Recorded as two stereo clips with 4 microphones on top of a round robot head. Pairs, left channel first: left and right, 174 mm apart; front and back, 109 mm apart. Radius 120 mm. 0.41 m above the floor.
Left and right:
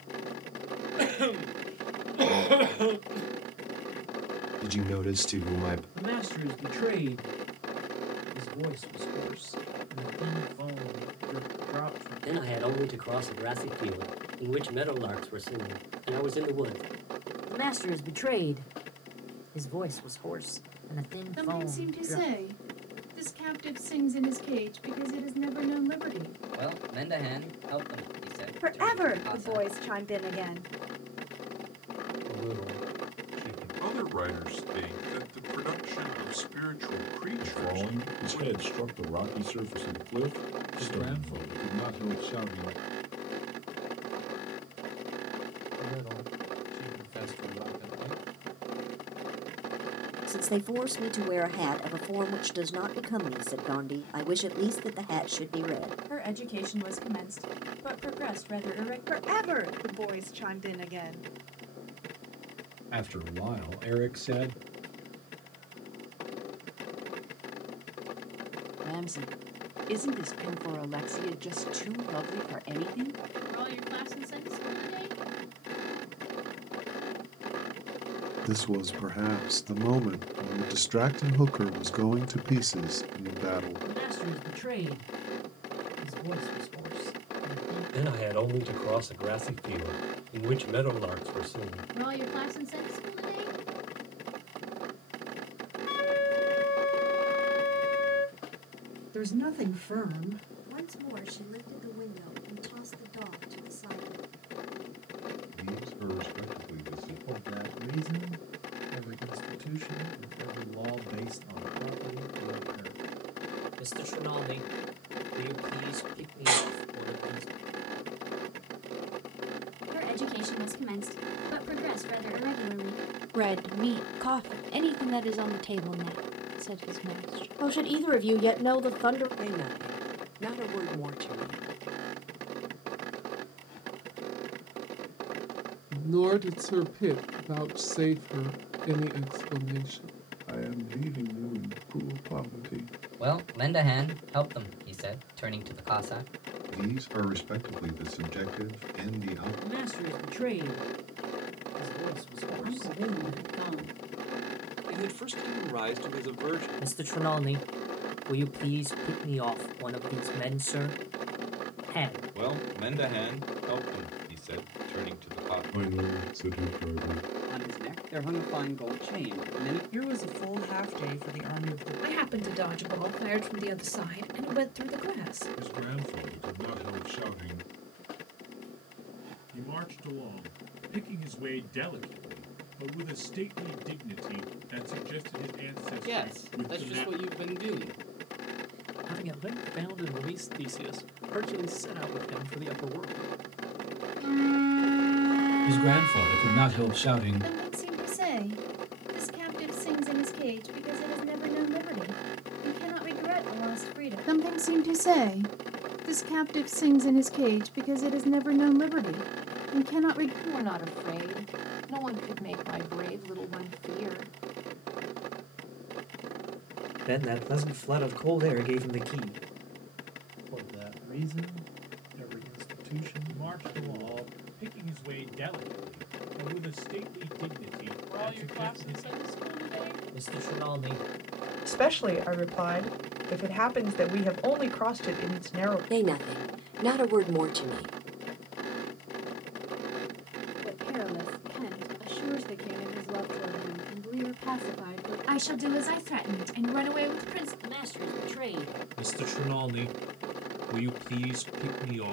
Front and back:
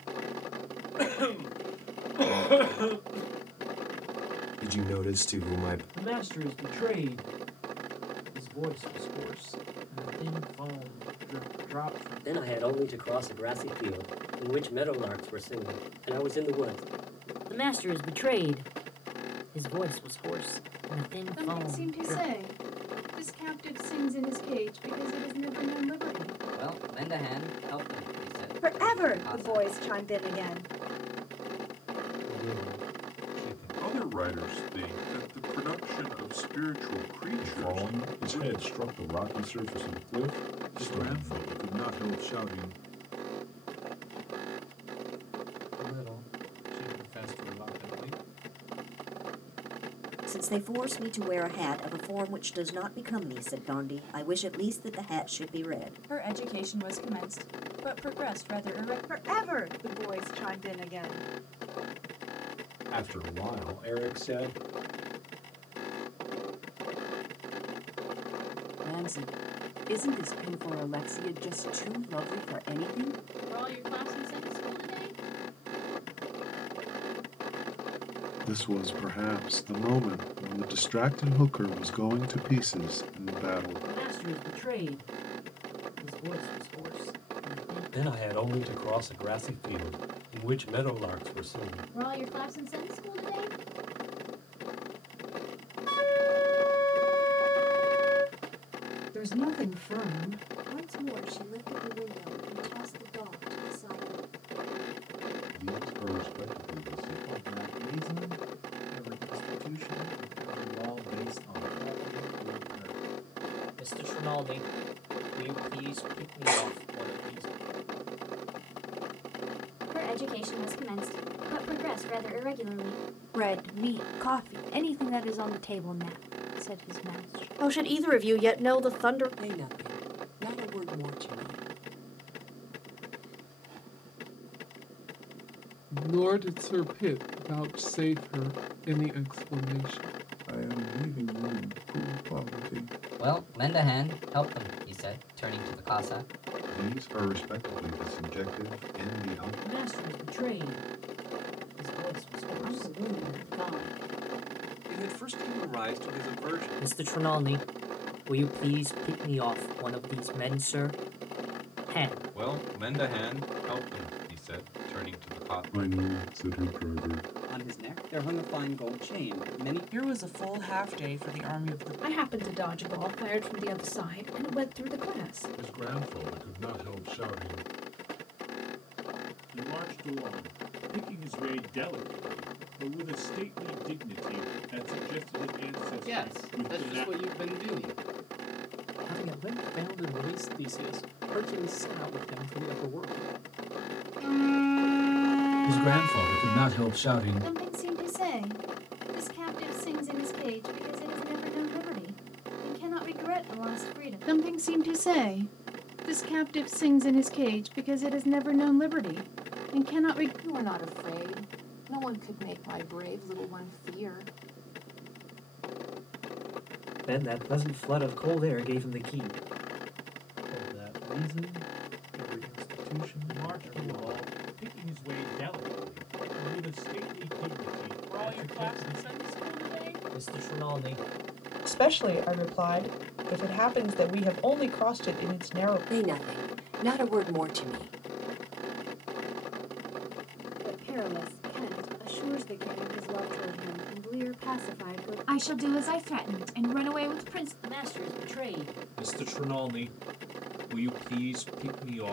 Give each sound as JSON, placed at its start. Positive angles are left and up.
{"t": 1.0, "sound": "a cough", "azimuth_deg": -65, "distance_m": 1.6}
{"t": 4.6, "sound": "a man speaking", "azimuth_deg": -10, "distance_m": 1.4}
{"t": 6.0, "sound": "a man speaking", "azimuth_deg": -75, "distance_m": 1.9}
{"t": 12.2, "sound": "a man speaking", "azimuth_deg": -45, "distance_m": 1.5}
{"t": 17.5, "sound": "a man speaking", "azimuth_deg": 40, "distance_m": 0.9}
{"t": 21.4, "sound": "a woman speaking", "azimuth_deg": -100, "distance_m": 2.5}
{"t": 26.6, "sound": "a man speaking", "azimuth_deg": -80, "distance_m": 2.5}
{"t": 28.6, "sound": "a woman speaking", "azimuth_deg": -25, "distance_m": 1.0}
{"t": 32.3, "sound": "a man speaking", "azimuth_deg": -30, "distance_m": 1.6}
{"t": 33.8, "sound": "a man speaking", "azimuth_deg": -80, "distance_m": 3.0}
{"t": 37.4, "sound": "a man speaking", "azimuth_deg": -80, "distance_m": 1.6}
{"t": 40.8, "sound": "a man speaking", "azimuth_deg": 45, "distance_m": 1.3}
{"t": 45.8, "sound": "a man speaking", "azimuth_deg": -140, "distance_m": 1.6}
{"t": 50.3, "sound": "a woman speaking", "azimuth_deg": -135, "distance_m": 0.9}
{"t": 56.1, "sound": "a woman speaking", "azimuth_deg": 25, "distance_m": 1.5}
{"t": 59.1, "sound": "a woman speaking", "azimuth_deg": -85, "distance_m": 1.0}
{"t": 62.9, "sound": "a man speaking", "azimuth_deg": -75, "distance_m": 3.0}
{"t": 68.8, "sound": "a woman speaking", "azimuth_deg": -10, "distance_m": 0.8}
{"t": 73.5, "sound": "a woman speaking", "azimuth_deg": -95, "distance_m": 3.0}
{"t": 78.4, "sound": "a man speaking", "azimuth_deg": -60, "distance_m": 0.8}
{"t": 83.9, "sound": "a man speaking", "azimuth_deg": -75, "distance_m": 3.0}
{"t": 87.9, "sound": "a man speaking", "azimuth_deg": -35, "distance_m": 1.5}
{"t": 91.9, "sound": "a woman speaking", "azimuth_deg": -65, "distance_m": 2.5}
{"t": 95.9, "sound": "a flute", "azimuth_deg": 55, "distance_m": 0.6}
{"t": 99.1, "sound": "a woman speaking", "azimuth_deg": -90, "distance_m": 2.0}
{"t": 100.7, "sound": "a woman speaking", "azimuth_deg": -110, "distance_m": 3.0}
{"t": 105.5, "sound": "a man speaking", "azimuth_deg": -115, "distance_m": 3.5}
{"t": 107.3, "sound": "a man speaking", "azimuth_deg": -75, "distance_m": 3.0}
{"t": 113.8, "sound": "a man speaking", "azimuth_deg": -100, "distance_m": 2.5}
{"t": 116.5, "sound": "tearing paper", "azimuth_deg": -80, "distance_m": 2.5}
{"t": 119.9, "sound": "a woman speaking", "azimuth_deg": -90, "distance_m": 3.0}
{"t": 123.3, "sound": "a woman speaking", "azimuth_deg": -50, "distance_m": 0.9}
{"t": 127.6, "sound": "a woman speaking", "azimuth_deg": 90, "distance_m": 0.8}
{"t": 129.4, "sound": "a woman speaking", "azimuth_deg": -170, "distance_m": 1.1}
{"t": 135.9, "sound": "a woman speaking", "azimuth_deg": -60, "distance_m": 0.8}
{"t": 140.5, "sound": "a man speaking", "azimuth_deg": 10, "distance_m": 1.2}
{"t": 143.2, "sound": "a man speaking", "azimuth_deg": -35, "distance_m": 1.6}
{"t": 146.7, "sound": "a man speaking", "azimuth_deg": -80, "distance_m": 2.5}
{"t": 149.6, "sound": "a man speaking", "azimuth_deg": -65, "distance_m": 2.5}
{"t": 152.5, "sound": "a woman speaking", "azimuth_deg": -105, "distance_m": 2.0}
{"t": 154.9, "sound": "a man speaking", "azimuth_deg": -120, "distance_m": 1.3}
{"t": 156.8, "sound": "a man speaking", "azimuth_deg": 35, "distance_m": 0.8}
{"t": 162.3, "sound": "a man speaking", "azimuth_deg": -95, "distance_m": 1.7}
{"t": 165.7, "sound": "a man speaking", "azimuth_deg": -75, "distance_m": 3.0}
{"t": 167.4, "sound": "a man speaking", "azimuth_deg": -20, "distance_m": 0.9}
{"t": 169.9, "sound": "a woman speaking", "azimuth_deg": 100, "distance_m": 1.0}
{"t": 172.0, "sound": "a woman speaking", "azimuth_deg": -85, "distance_m": 1.8}
{"t": 175.6, "sound": "a man speaking", "azimuth_deg": -95, "distance_m": 3.5}
{"t": 179.5, "sound": "a man speaking", "azimuth_deg": -110, "distance_m": 3.0}
{"t": 186.1, "sound": "a man speaking", "azimuth_deg": -110, "distance_m": 1.2}
{"t": 189.1, "sound": "a man speaking", "azimuth_deg": 0, "distance_m": 0.9}
{"t": 194.2, "sound": "a flute", "azimuth_deg": -85, "distance_m": 0.8}
{"t": 195.7, "sound": "a man speaking", "azimuth_deg": -50, "distance_m": 2.0}
{"t": 197.4, "sound": "a woman speaking", "azimuth_deg": -115, "distance_m": 2.0}
{"t": 204.3, "sound": "a woman speaking", "azimuth_deg": -115, "distance_m": 0.8}
{"t": 210.4, "sound": "a woman speaking", "azimuth_deg": -10, "distance_m": 1.4}
{"t": 217.1, "sound": "a man speaking", "azimuth_deg": -70, "distance_m": 1.2}
{"t": 220.5, "sound": "a man speaking", "azimuth_deg": -85, "distance_m": 1.8}
{"t": 223.3, "sound": "a man speaking", "azimuth_deg": -90, "distance_m": 1.6}
{"t": 228.1, "sound": "a woman speaking", "azimuth_deg": 135, "distance_m": 1.5}
{"t": 230.1, "sound": "a man speaking", "azimuth_deg": -50, "distance_m": 1.8}
{"t": 231.7, "sound": "a woman speaking", "azimuth_deg": 5, "distance_m": 1.5}
{"t": 235.9, "sound": "a woman speaking", "azimuth_deg": -140, "distance_m": 1.1}
{"t": 240.6, "sound": "a woman speaking", "azimuth_deg": -20, "distance_m": 1.1}
{"t": 245.3, "sound": "a woman speaking", "azimuth_deg": -110, "distance_m": 3.0}
{"t": 247.6, "sound": "a man speaking", "azimuth_deg": -135, "distance_m": 1.9}
{"t": 249.0, "sound": "a man speaking", "azimuth_deg": -120, "distance_m": 2.0}